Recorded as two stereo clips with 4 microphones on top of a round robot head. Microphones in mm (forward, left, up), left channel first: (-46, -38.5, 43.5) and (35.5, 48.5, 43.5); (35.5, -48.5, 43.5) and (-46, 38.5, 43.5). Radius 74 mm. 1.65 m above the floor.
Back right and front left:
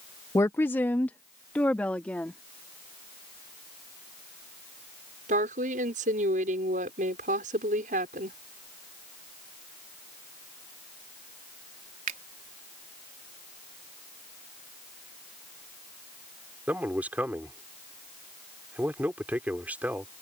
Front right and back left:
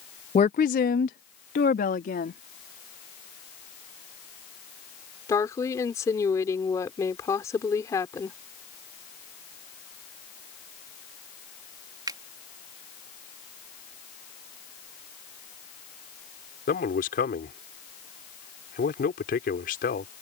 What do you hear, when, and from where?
0.3 s a woman speaking: 70° right; by 2.4 s 50° right
5.3 s a woman speaking: 20° left
12.1 s a finger snap: 75° left
16.7 s a man speaking: 30° right